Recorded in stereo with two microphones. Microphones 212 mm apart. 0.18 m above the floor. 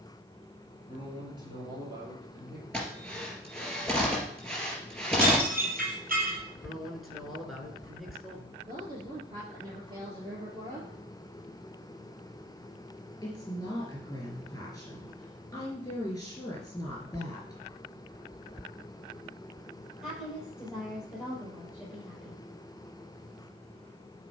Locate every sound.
0.9 s a man speaking: 25° right (ahead or behind), 3 m; by 2.6 s 15° right (ahead or behind), 5.5 m
2.7 s a drill: 5° left (ahead or behind), 4 m
5.2 s dishes clattering: 45° right (ahead or behind), 3 m
6.6 s a man speaking: centre (ahead or behind), 2.5 m
8.7 s a woman speaking: 25° right (ahead or behind), 3.5 m
13.2 s a woman speaking: 15° left (ahead or behind), 3.5 m
20.0 s a woman speaking: 5° right (ahead or behind), 5.5 m